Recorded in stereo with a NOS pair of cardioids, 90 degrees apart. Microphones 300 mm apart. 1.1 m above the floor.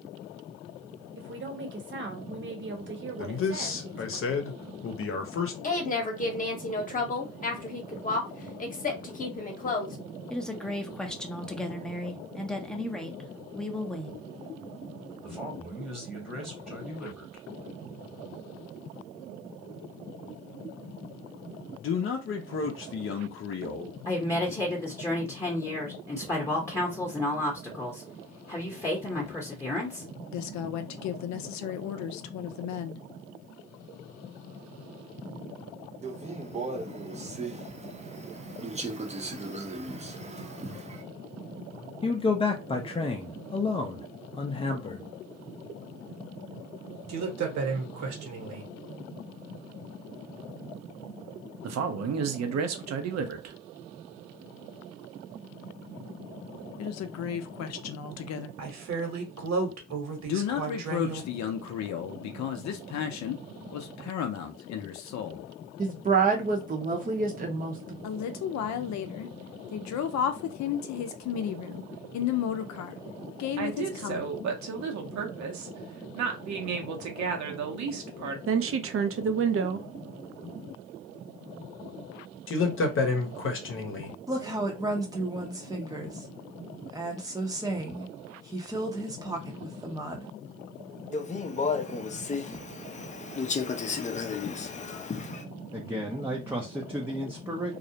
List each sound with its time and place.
1.2 s a woman speaking: 40° right, 0.9 m
3.2 s a man speaking: 45° left, 0.8 m
5.6 s a woman speaking: 30° left, 1.0 m
10.3 s a woman speaking: straight ahead, 0.6 m
15.2 s a man speaking: straight ahead, 1.0 m
21.8 s a man speaking: 45° left, 0.6 m
24.1 s a woman speaking: 10° left, 0.9 m
30.3 s a woman speaking: 65° left, 0.5 m
36.0 s a man speaking: 20° right, 0.7 m
42.0 s a man speaking: 20° left, 0.5 m
47.1 s a man speaking: 65° right, 1.1 m
51.6 s a man speaking: 60° right, 0.7 m
56.8 s a woman speaking: 60° left, 0.6 m
58.6 s a woman speaking: 65° right, 1.2 m
60.2 s a man speaking: 65° left, 0.5 m
65.8 s a woman speaking: 30° right, 0.7 m
68.0 s a woman speaking: 65° left, 0.6 m
73.6 s a woman speaking: 70° right, 0.9 m
78.5 s a woman speaking: 50° right, 0.5 m
82.5 s a man speaking: 45° left, 0.8 m
84.3 s a woman speaking: 10° right, 0.7 m
91.1 s a man speaking: 25° left, 0.5 m
95.7 s a man speaking: 10° right, 0.5 m